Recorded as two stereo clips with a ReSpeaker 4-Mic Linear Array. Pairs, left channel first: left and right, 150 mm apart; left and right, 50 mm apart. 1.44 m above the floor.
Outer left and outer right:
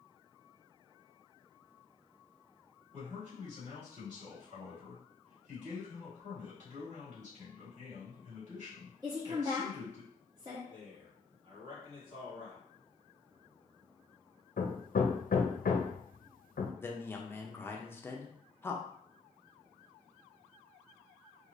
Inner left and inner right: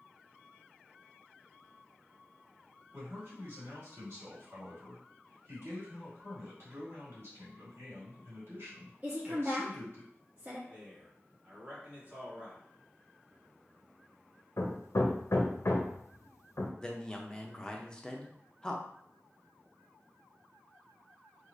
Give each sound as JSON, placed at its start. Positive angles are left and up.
{"t": 2.9, "sound": "a man speaking", "side_deg": -55, "distance_m": 1.8}
{"t": 9.0, "sound": "a woman speaking", "side_deg": -25, "distance_m": 0.8}
{"t": 10.7, "sound": "a man speaking", "side_deg": -35, "distance_m": 2.0}
{"t": 14.6, "sound": "hammering", "side_deg": 70, "distance_m": 0.5}
{"t": 16.8, "sound": "a man speaking", "side_deg": 15, "distance_m": 0.5}